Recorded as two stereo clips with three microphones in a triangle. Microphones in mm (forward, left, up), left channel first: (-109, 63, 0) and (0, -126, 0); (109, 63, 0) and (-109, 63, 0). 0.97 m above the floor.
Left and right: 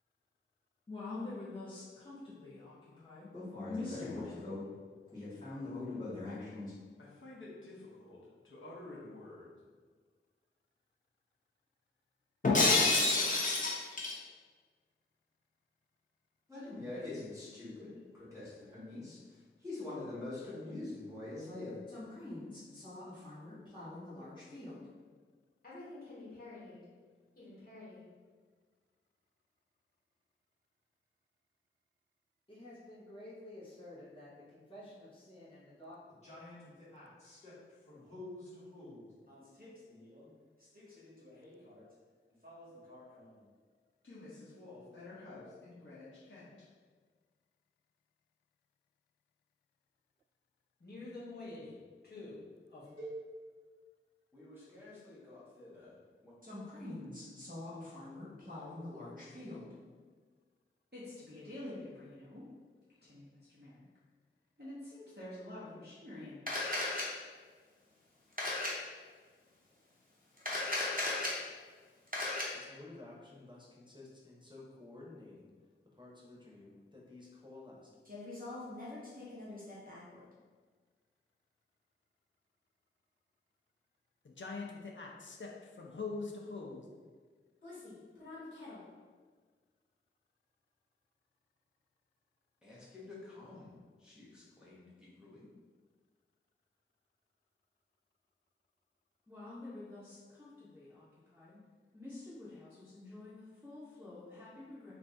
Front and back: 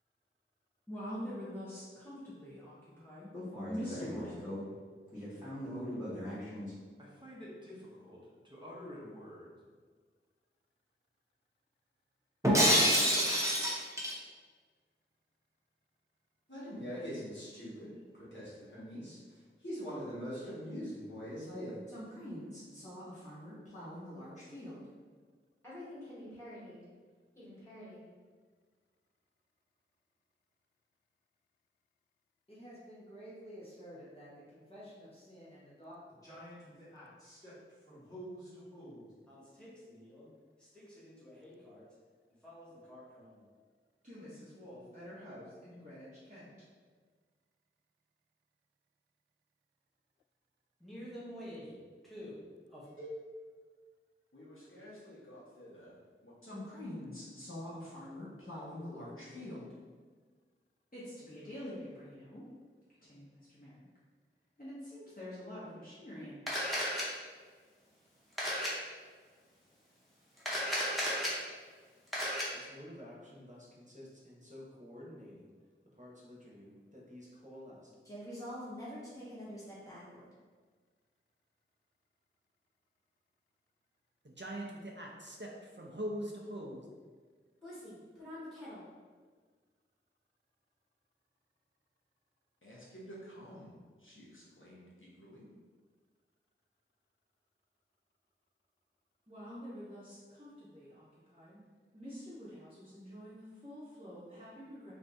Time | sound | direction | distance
0.9 | a woman speaking | 75° left | 0.6 m
3.3 | a man speaking | 55° left | 1.4 m
7.0 | a man speaking | 110° left | 0.8 m
12.4 | breaking glass | 110° left | 0.5 m
16.5 | a man speaking | 15° left | 1.3 m
21.9 | a woman speaking | 55° left | 1.5 m
25.6 | a woman speaking | 80° left | 1.4 m
32.5 | a man speaking | 60° left | 1.0 m
36.1 | a man speaking | 70° left | 1.4 m
39.3 | a man speaking | 85° right | 1.0 m
44.0 | a woman speaking | 130° left | 0.8 m
50.8 | a man speaking | 90° left | 1.0 m
53.0 | a cowbell | 5° left | 1.6 m
54.3 | a man speaking | 20° left | 1.0 m
56.4 | a woman speaking | 10° right | 1.1 m
60.9 | a woman speaking | 35° right | 0.6 m
66.5 | a camera shutter | 90° right | 0.6 m
72.5 | a man speaking | 130° right | 0.7 m
78.0 | a woman speaking | 65° right | 0.6 m
84.2 | a man speaking | 150° left | 0.5 m
87.6 | a woman speaking | 85° left | 1.5 m
92.6 | a man speaking | 25° left | 0.8 m
99.3 | a woman speaking | 135° right | 0.6 m